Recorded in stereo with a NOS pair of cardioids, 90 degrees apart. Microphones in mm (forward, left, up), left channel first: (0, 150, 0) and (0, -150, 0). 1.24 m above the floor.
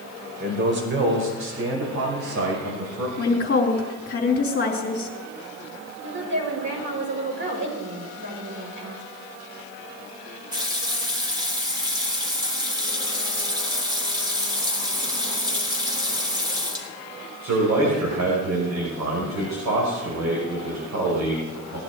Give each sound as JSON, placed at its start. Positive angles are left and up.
{"t": 0.4, "sound": "a man speaking", "azimuth_deg": -30, "distance_m": 4.5}
{"t": 3.2, "sound": "a woman speaking", "azimuth_deg": 35, "distance_m": 3.5}
{"t": 6.0, "sound": "a woman speaking", "azimuth_deg": -35, "distance_m": 6.5}
{"t": 10.5, "sound": "a running tap", "azimuth_deg": -15, "distance_m": 3.5}
{"t": 17.4, "sound": "a man speaking", "azimuth_deg": -55, "distance_m": 5.0}